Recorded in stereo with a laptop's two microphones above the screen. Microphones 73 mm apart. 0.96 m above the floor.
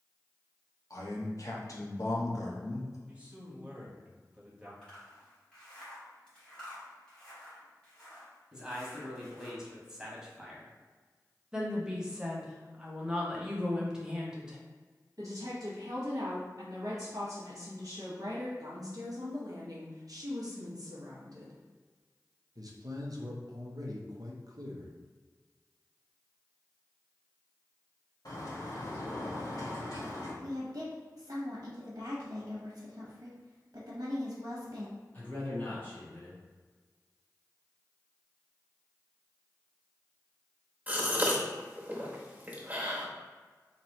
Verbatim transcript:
I am Captain Baumgarten. You soon learned that a down His eyes literally blazed with savage fire. Then the beast said, I will not let you go empty-handed. The detective held it out, and the red spots on it seemed to show brighter. Downstairs on the landing, she was soon surrounded. His plans were already quite clear. We have dipped somewhat into the bag today, Gilbert, said Humphrey, but the money is well spent. I'd rather not, she admitted.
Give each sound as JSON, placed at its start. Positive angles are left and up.
{"t": 0.9, "sound": "a man speaking", "side_deg": 55, "distance_m": 1.0}
{"t": 3.1, "sound": "a man speaking", "side_deg": -20, "distance_m": 1.0}
{"t": 4.8, "sound": "a zipper", "side_deg": 15, "distance_m": 1.3}
{"t": 8.5, "sound": "a man speaking", "side_deg": -10, "distance_m": 1.4}
{"t": 11.5, "sound": "a woman speaking", "side_deg": -10, "distance_m": 0.7}
{"t": 15.2, "sound": "a woman speaking", "side_deg": -50, "distance_m": 1.3}
{"t": 18.6, "sound": "a woman speaking", "side_deg": -60, "distance_m": 0.9}
{"t": 22.6, "sound": "a man speaking", "side_deg": -60, "distance_m": 0.7}
{"t": 28.2, "sound": "a bird", "side_deg": 65, "distance_m": 1.4}
{"t": 30.4, "sound": "a woman speaking", "side_deg": -60, "distance_m": 1.1}
{"t": 35.1, "sound": "a man speaking", "side_deg": 25, "distance_m": 2.0}
{"t": 40.9, "sound": "a gasp", "side_deg": -25, "distance_m": 0.9}